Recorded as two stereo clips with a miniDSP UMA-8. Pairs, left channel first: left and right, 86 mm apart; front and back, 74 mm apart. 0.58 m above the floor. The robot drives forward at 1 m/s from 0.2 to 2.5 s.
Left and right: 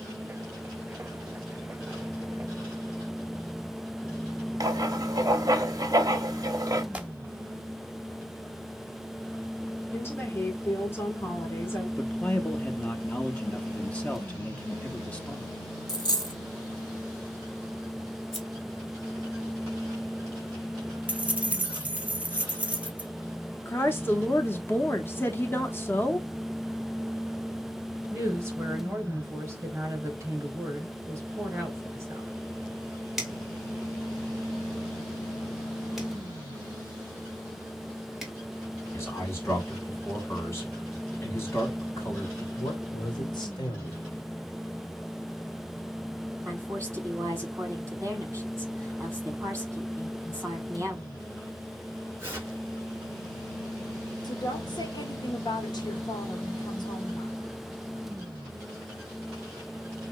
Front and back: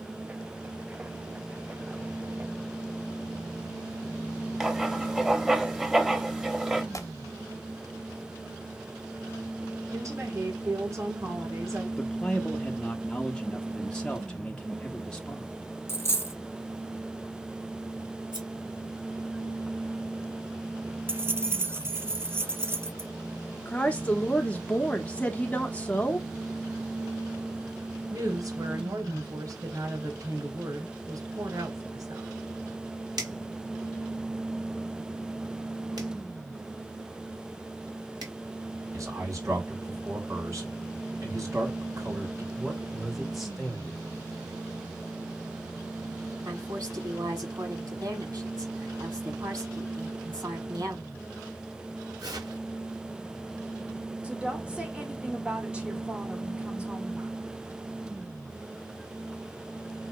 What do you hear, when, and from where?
4.6 s writing: 100° right, 0.7 m
6.9 s tearing paper: 20° right, 0.7 m
9.9 s a woman speaking: 145° left, 1.5 m
12.0 s a man speaking: 55° left, 0.8 m
15.9 s a dropped coin: 55° left, 1.0 m
18.3 s scissors: straight behind, 3 m
21.1 s keys jangling: 155° right, 0.7 m
23.6 s a woman speaking: 55° left, 1.1 m
28.1 s a woman speaking: 150° right, 4 m
33.2 s a finger snap: straight behind, 2.5 m
38.9 s a man speaking: 150° left, 2.5 m
42.5 s a man speaking: 90° left, 2 m
46.5 s a woman speaking: 145° right, 4.5 m
52.2 s tearing paper: 155° right, 4.5 m
54.2 s a woman speaking: 105° left, 1.7 m